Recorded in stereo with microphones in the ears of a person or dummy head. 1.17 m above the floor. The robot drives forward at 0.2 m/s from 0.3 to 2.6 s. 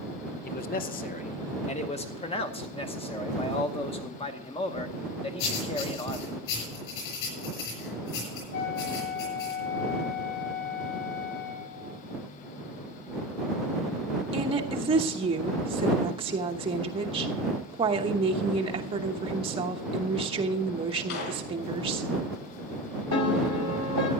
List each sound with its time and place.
0.4 s a man speaking: 45° left (ahead or behind), 0.6 m; by 6.4 s 25° left (ahead or behind), 1.0 m
5.4 s writing: 70° left (ahead or behind), 6.5 m
8.5 s a flute: 80° left, 3.5 m
14.3 s a woman speaking: 30° right (ahead or behind), 1.0 m
21.1 s a gunshot: 65° left (ahead or behind), 3.5 m
23.1 s a piano: 85° left, 2 m